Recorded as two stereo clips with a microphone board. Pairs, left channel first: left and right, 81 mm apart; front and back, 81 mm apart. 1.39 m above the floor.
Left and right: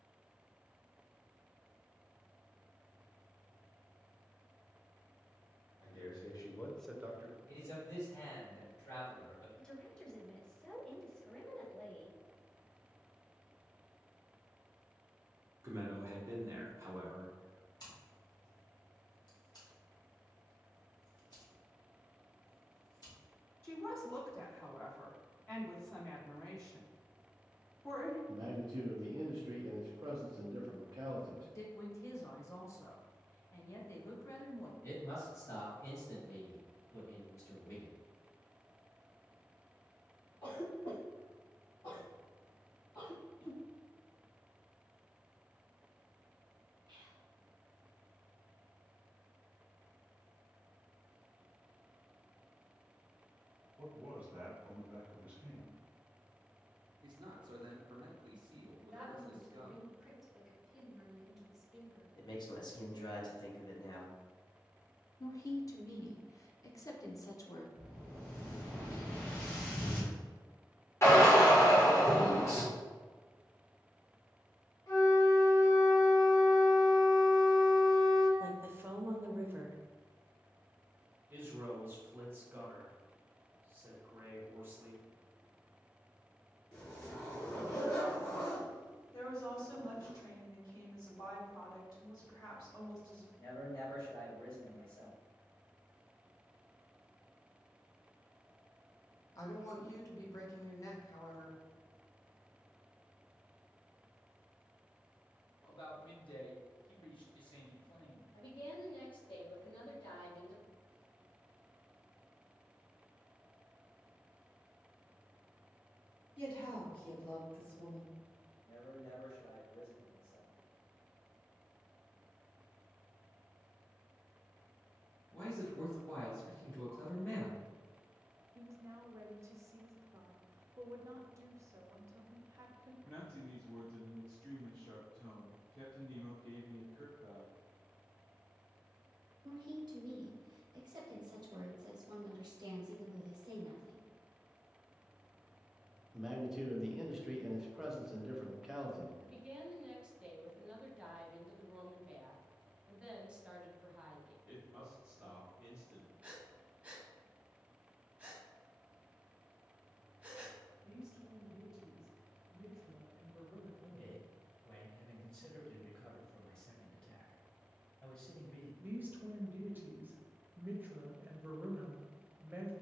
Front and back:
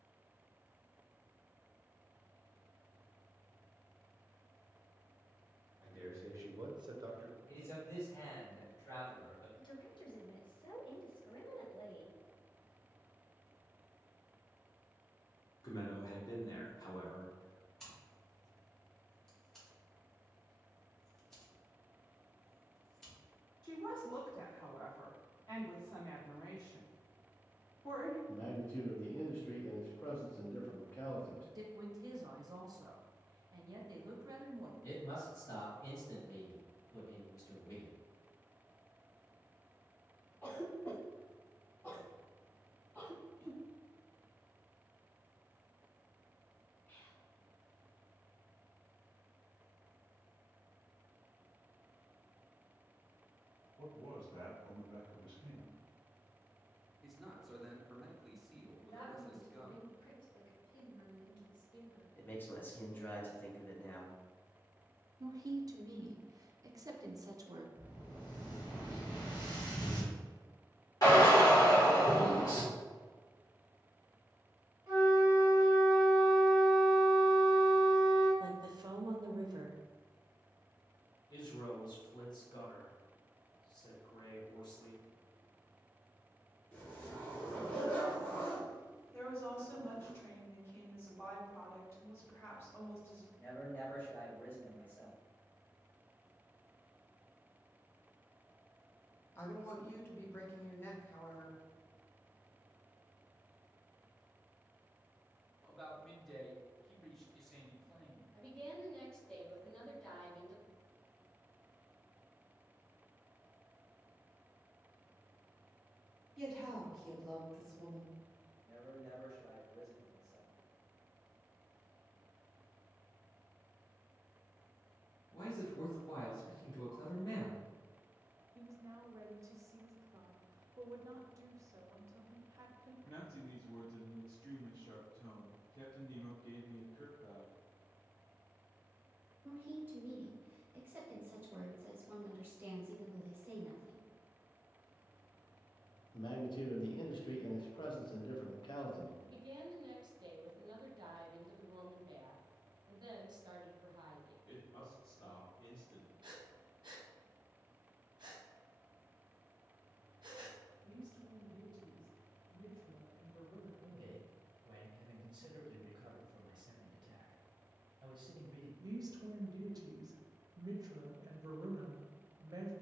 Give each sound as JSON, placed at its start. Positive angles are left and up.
{"t": 5.8, "sound": "a man speaking", "azimuth_deg": 115, "distance_m": 1.4}
{"t": 7.5, "sound": "a man speaking", "azimuth_deg": 50, "distance_m": 1.9}
{"t": 9.6, "sound": "a woman speaking", "azimuth_deg": 10, "distance_m": 0.8}
{"t": 15.6, "sound": "a man speaking", "azimuth_deg": -40, "distance_m": 0.8}
{"t": 17.8, "sound": "scissors", "azimuth_deg": 80, "distance_m": 1.2}
{"t": 23.6, "sound": "a woman speaking", "azimuth_deg": 30, "distance_m": 1.6}
{"t": 28.3, "sound": "a man speaking", "azimuth_deg": -55, "distance_m": 0.5}
{"t": 31.6, "sound": "a woman speaking", "azimuth_deg": 140, "distance_m": 0.7}
{"t": 34.8, "sound": "a man speaking", "azimuth_deg": 40, "distance_m": 1.9}
{"t": 40.4, "sound": "a cough", "azimuth_deg": 65, "distance_m": 1.7}
{"t": 46.9, "sound": "whispering", "azimuth_deg": -65, "distance_m": 0.5}
{"t": 53.8, "sound": "a man speaking", "azimuth_deg": -20, "distance_m": 1.6}
{"t": 57.0, "sound": "a man speaking", "azimuth_deg": -90, "distance_m": 0.7}
{"t": 58.8, "sound": "a woman speaking", "azimuth_deg": 0, "distance_m": 1.4}
{"t": 62.2, "sound": "a man speaking", "azimuth_deg": 65, "distance_m": 0.8}
{"t": 65.2, "sound": "a woman speaking", "azimuth_deg": 140, "distance_m": 0.5}
{"t": 67.8, "sound": "an explosion", "azimuth_deg": 25, "distance_m": 1.1}
{"t": 71.0, "sound": "a drill", "azimuth_deg": 35, "distance_m": 1.6}
{"t": 74.9, "sound": "a flute", "azimuth_deg": 125, "distance_m": 1.3}
{"t": 78.4, "sound": "a woman speaking", "azimuth_deg": -150, "distance_m": 0.5}
{"t": 81.3, "sound": "a man speaking", "azimuth_deg": -25, "distance_m": 1.0}
{"t": 86.7, "sound": "a zipper", "azimuth_deg": 65, "distance_m": 1.6}
{"t": 89.1, "sound": "a woman speaking", "azimuth_deg": 55, "distance_m": 1.9}
{"t": 93.4, "sound": "a man speaking", "azimuth_deg": 65, "distance_m": 1.8}
{"t": 99.3, "sound": "a woman speaking", "azimuth_deg": 55, "distance_m": 0.7}
{"t": 105.6, "sound": "a man speaking", "azimuth_deg": 85, "distance_m": 1.0}
{"t": 108.3, "sound": "a woman speaking", "azimuth_deg": 80, "distance_m": 1.2}
{"t": 116.4, "sound": "a woman speaking", "azimuth_deg": 90, "distance_m": 1.4}
{"t": 118.7, "sound": "a man speaking", "azimuth_deg": 100, "distance_m": 1.5}
{"t": 125.3, "sound": "a man speaking", "azimuth_deg": 30, "distance_m": 0.9}
{"t": 128.6, "sound": "a woman speaking", "azimuth_deg": -135, "distance_m": 0.5}
{"t": 133.0, "sound": "a man speaking", "azimuth_deg": 30, "distance_m": 1.1}
{"t": 139.4, "sound": "a woman speaking", "azimuth_deg": -115, "distance_m": 0.9}
{"t": 146.1, "sound": "a man speaking", "azimuth_deg": -5, "distance_m": 0.6}
{"t": 149.2, "sound": "a woman speaking", "azimuth_deg": -165, "distance_m": 0.7}
{"t": 154.4, "sound": "a man speaking", "azimuth_deg": -15, "distance_m": 1.7}
{"t": 156.2, "sound": "breathing", "azimuth_deg": -160, "distance_m": 0.7}
{"t": 160.8, "sound": "a woman speaking", "azimuth_deg": -10, "distance_m": 1.6}
{"t": 163.8, "sound": "a man speaking", "azimuth_deg": 155, "distance_m": 0.7}
{"t": 168.8, "sound": "a woman speaking", "azimuth_deg": -155, "distance_m": 0.6}